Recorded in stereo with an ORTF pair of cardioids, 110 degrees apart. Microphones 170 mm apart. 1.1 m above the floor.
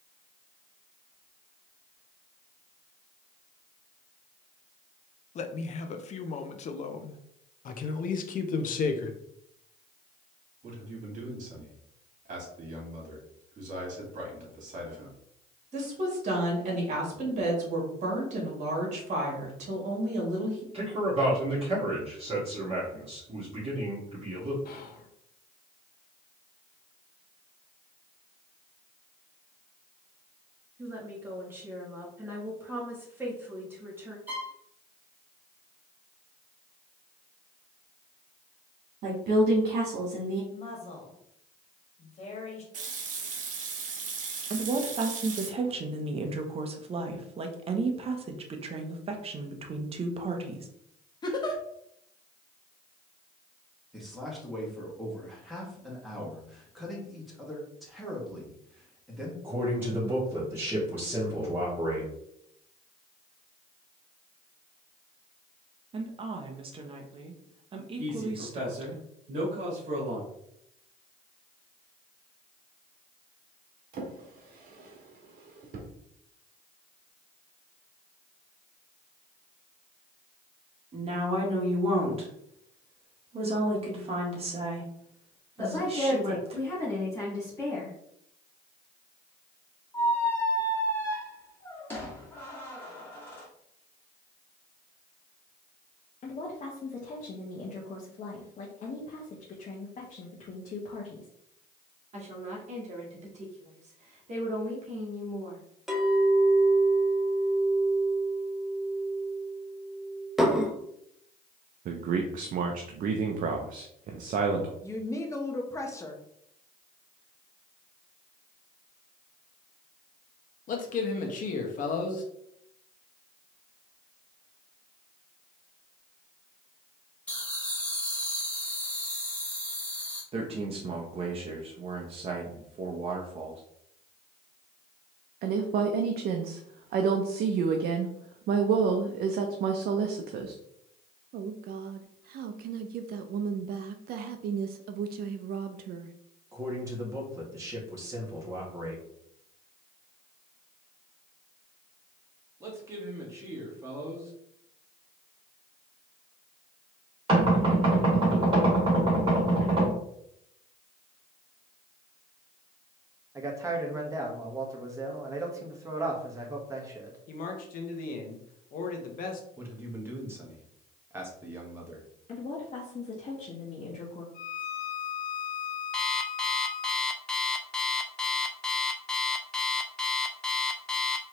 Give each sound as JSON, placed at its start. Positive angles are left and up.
{"t": 5.3, "sound": "a man speaking", "azimuth_deg": 45, "distance_m": 0.6}
{"t": 7.7, "sound": "a man speaking", "azimuth_deg": 55, "distance_m": 0.8}
{"t": 10.6, "sound": "a man speaking", "azimuth_deg": -50, "distance_m": 2.5}
{"t": 15.7, "sound": "a woman speaking", "azimuth_deg": -45, "distance_m": 2.5}
{"t": 20.7, "sound": "a man speaking", "azimuth_deg": -35, "distance_m": 2.0}
{"t": 24.6, "sound": "whispering", "azimuth_deg": 60, "distance_m": 1.0}
{"t": 30.8, "sound": "a woman speaking", "azimuth_deg": -15, "distance_m": 2.0}
{"t": 34.3, "sound": "a violin", "azimuth_deg": -10, "distance_m": 1.4}
{"t": 39.0, "sound": "a woman speaking", "azimuth_deg": -65, "distance_m": 1.7}
{"t": 40.5, "sound": "a woman speaking", "azimuth_deg": 40, "distance_m": 1.8}
{"t": 42.7, "sound": "a running tap", "azimuth_deg": -50, "distance_m": 0.9}
{"t": 44.5, "sound": "a woman speaking", "azimuth_deg": -40, "distance_m": 0.9}
{"t": 51.2, "sound": "a giggle", "azimuth_deg": 25, "distance_m": 0.8}
{"t": 53.9, "sound": "a man speaking", "azimuth_deg": 0, "distance_m": 2.0}
{"t": 59.4, "sound": "a man speaking", "azimuth_deg": -15, "distance_m": 2.0}
{"t": 65.9, "sound": "a woman speaking", "azimuth_deg": -35, "distance_m": 0.8}
{"t": 68.0, "sound": "a man speaking", "azimuth_deg": -55, "distance_m": 1.8}
{"t": 73.9, "sound": "a drawer", "azimuth_deg": -60, "distance_m": 1.3}
{"t": 80.9, "sound": "a woman speaking", "azimuth_deg": -40, "distance_m": 1.8}
{"t": 85.6, "sound": "a woman speaking", "azimuth_deg": 15, "distance_m": 2.5}
{"t": 89.9, "sound": "a squeak", "azimuth_deg": 10, "distance_m": 1.9}
{"t": 96.2, "sound": "a woman speaking", "azimuth_deg": 45, "distance_m": 1.1}
{"t": 102.1, "sound": "a woman speaking", "azimuth_deg": -45, "distance_m": 1.6}
{"t": 105.9, "sound": "a clink", "azimuth_deg": 0, "distance_m": 2.0}
{"t": 110.4, "sound": "dishes clattering", "azimuth_deg": -5, "distance_m": 0.8}
{"t": 111.8, "sound": "a man speaking", "azimuth_deg": -55, "distance_m": 0.6}
{"t": 114.8, "sound": "a woman speaking", "azimuth_deg": 15, "distance_m": 1.0}
{"t": 120.7, "sound": "a man speaking", "azimuth_deg": 55, "distance_m": 1.3}
{"t": 127.3, "sound": "laughter", "azimuth_deg": 5, "distance_m": 2.5}
{"t": 130.3, "sound": "a man speaking", "azimuth_deg": -35, "distance_m": 0.8}
{"t": 135.4, "sound": "a woman speaking", "azimuth_deg": -70, "distance_m": 0.6}
{"t": 141.3, "sound": "a woman speaking", "azimuth_deg": -65, "distance_m": 0.5}
{"t": 146.5, "sound": "a man speaking", "azimuth_deg": -20, "distance_m": 2.0}
{"t": 152.6, "sound": "a man speaking", "azimuth_deg": -15, "distance_m": 1.8}
{"t": 157.3, "sound": "knocking", "azimuth_deg": -30, "distance_m": 2.5}
{"t": 163.3, "sound": "a man speaking", "azimuth_deg": -20, "distance_m": 1.3}
{"t": 167.3, "sound": "a man speaking", "azimuth_deg": 60, "distance_m": 1.1}
{"t": 169.6, "sound": "a man speaking", "azimuth_deg": -15, "distance_m": 1.5}
{"t": 172.3, "sound": "a woman speaking", "azimuth_deg": 40, "distance_m": 1.4}
{"t": 174.3, "sound": "a violin", "azimuth_deg": 60, "distance_m": 1.6}
{"t": 175.9, "sound": "an alarm clock", "azimuth_deg": 5, "distance_m": 0.8}